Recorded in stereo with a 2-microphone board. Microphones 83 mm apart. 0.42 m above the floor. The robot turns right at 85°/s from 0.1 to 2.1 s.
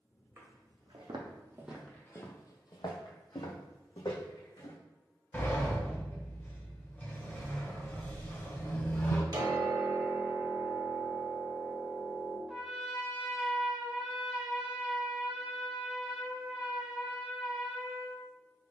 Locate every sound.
0.4 s footsteps: 25° right (ahead or behind), 1.4 m; by 4.8 s 60° left (ahead or behind), 1.6 m
5.3 s a sliding door: 25° left (ahead or behind), 1.8 m
9.3 s a piano: 65° right (ahead or behind), 1.0 m
12.5 s a trumpet: 10° right (ahead or behind), 1.3 m